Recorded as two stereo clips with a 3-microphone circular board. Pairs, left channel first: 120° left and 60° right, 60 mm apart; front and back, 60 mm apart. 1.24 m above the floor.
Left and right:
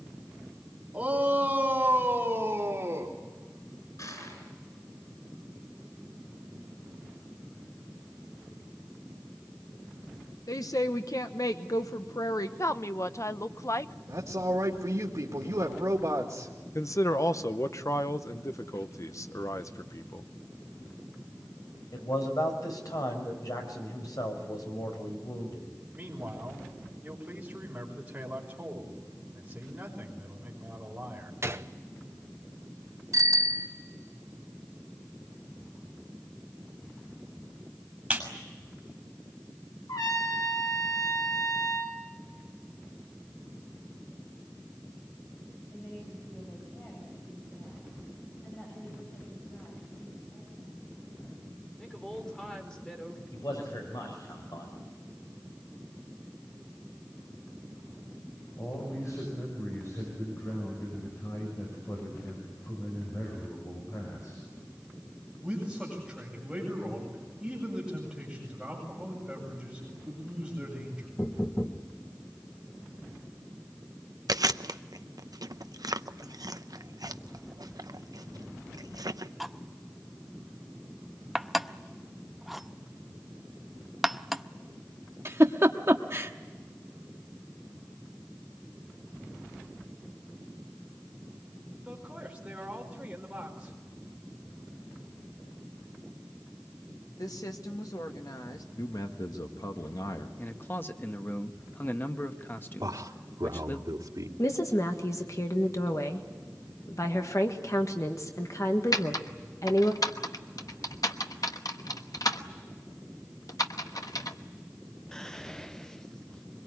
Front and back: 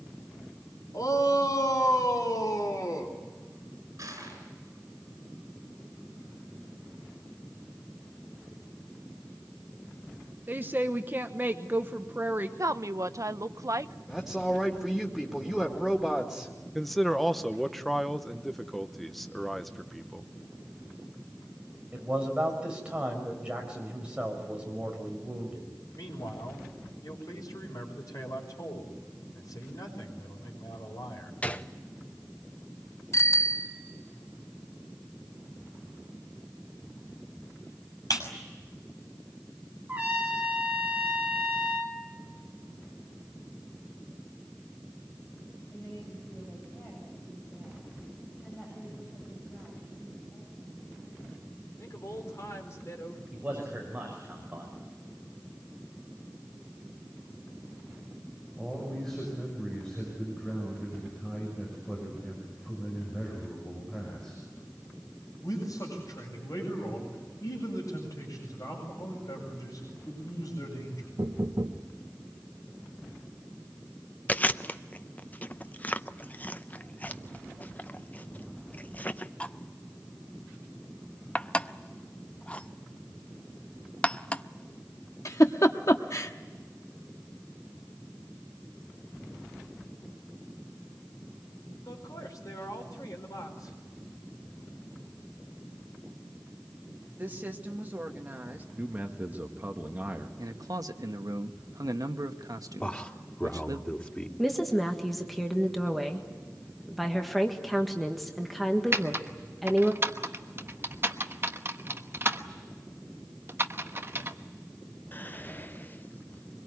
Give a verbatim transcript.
Oh! They say we can't make Gopher Prairie. Tell me what I look like. That's all right for you people. You have robots. Consider also what trials and difficulties arise for people. It was about this time that Jackson himself was mortally wounded. Meanwhile, you'll please to remember the tale I've told, and say nothing that'll make me out a liar. He wasn't hurt much, not fun. All recent memories have been drowned in the tide that flooded him from an immeasurable past. With such a training later on, even the temptations of alcoholic beverages would lose their danger. They are all three in the box. This system was organized. New methods of puddling iron. In a closet in the room hung a number of costumes. Bah, growled Billsby. Missus Matthews appeared in the doorway. By her frank countenance and kindly look, anyone...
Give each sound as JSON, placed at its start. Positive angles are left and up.
{"t": 0.9, "sound": "a shout", "azimuth_deg": 5, "distance_m": 3.0}
{"t": 4.0, "sound": "crushing", "azimuth_deg": 145, "distance_m": 7.5}
{"t": 10.5, "sound": "a woman speaking", "azimuth_deg": 125, "distance_m": 1.0}
{"t": 12.6, "sound": "a woman speaking", "azimuth_deg": 155, "distance_m": 0.7}
{"t": 14.1, "sound": "a man speaking", "azimuth_deg": -85, "distance_m": 2.0}
{"t": 16.8, "sound": "a man speaking", "azimuth_deg": 90, "distance_m": 0.8}
{"t": 21.9, "sound": "a man speaking", "azimuth_deg": 105, "distance_m": 5.0}
{"t": 25.9, "sound": "a man speaking", "azimuth_deg": 10, "distance_m": 5.5}
{"t": 31.4, "sound": "a gunshot", "azimuth_deg": -55, "distance_m": 0.8}
{"t": 33.1, "sound": "a bicycle bell", "azimuth_deg": -35, "distance_m": 3.5}
{"t": 38.1, "sound": "a clap", "azimuth_deg": 10, "distance_m": 6.5}
{"t": 39.9, "sound": "a trumpet", "azimuth_deg": 115, "distance_m": 3.0}
{"t": 45.7, "sound": "a woman speaking", "azimuth_deg": 70, "distance_m": 8.5}
{"t": 51.8, "sound": "a woman speaking", "azimuth_deg": 40, "distance_m": 4.5}
{"t": 53.3, "sound": "a man speaking", "azimuth_deg": 115, "distance_m": 5.0}
{"t": 58.6, "sound": "a man speaking", "azimuth_deg": 80, "distance_m": 6.5}
{"t": 65.4, "sound": "a man speaking", "azimuth_deg": 25, "distance_m": 7.0}
{"t": 71.2, "sound": "knocking", "azimuth_deg": 175, "distance_m": 0.9}
{"t": 74.3, "sound": "chewing", "azimuth_deg": -65, "distance_m": 0.6}
{"t": 79.4, "sound": "cutlery clinking", "azimuth_deg": 25, "distance_m": 0.5}
{"t": 85.2, "sound": "a giggle", "azimuth_deg": -20, "distance_m": 1.1}
{"t": 91.8, "sound": "a man speaking", "azimuth_deg": 15, "distance_m": 5.0}
{"t": 97.2, "sound": "a woman speaking", "azimuth_deg": 120, "distance_m": 2.0}
{"t": 98.8, "sound": "a man speaking", "azimuth_deg": 120, "distance_m": 1.2}
{"t": 100.4, "sound": "a man speaking", "azimuth_deg": 175, "distance_m": 1.2}
{"t": 102.8, "sound": "a man speaking", "azimuth_deg": -70, "distance_m": 2.5}
{"t": 104.4, "sound": "a woman speaking", "azimuth_deg": 90, "distance_m": 1.6}
{"t": 108.9, "sound": "typing on a keyboard", "azimuth_deg": 130, "distance_m": 1.1}
{"t": 115.1, "sound": "whispering", "azimuth_deg": 40, "distance_m": 0.7}